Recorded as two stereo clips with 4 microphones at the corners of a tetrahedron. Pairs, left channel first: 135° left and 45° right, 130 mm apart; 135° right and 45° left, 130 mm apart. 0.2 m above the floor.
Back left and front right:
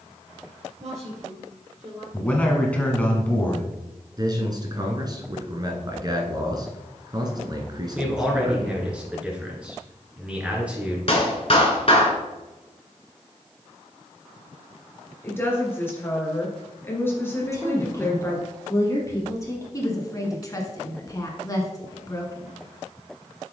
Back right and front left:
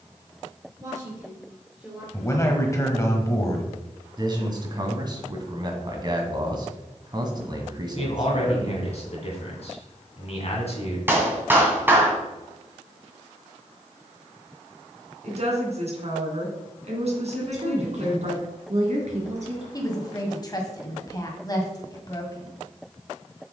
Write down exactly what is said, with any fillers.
When I returned on board, Additions to Congress, which were met by gag laws, constantly increasing We've its already revenue. noticed the difference in the attitude. It does exist, however, and was specifically declared by... Will your people take... He was afraid to trust it in the past, lest it be broken.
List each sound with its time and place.
0.8 s a woman speaking: 15° right, 3.5 m; by 2.0 s 40° right, 4 m
2.1 s a man speaking: 160° right, 1.6 m
4.2 s a man speaking: straight ahead, 1.6 m
8.0 s a man speaking: 125° right, 2.5 m
11.1 s a clap: 115° left, 1.7 m
15.2 s a woman speaking: 65° left, 2.5 m
17.4 s a woman speaking: 70° left, 3 m
19.7 s a woman speaking: straight behind, 1.8 m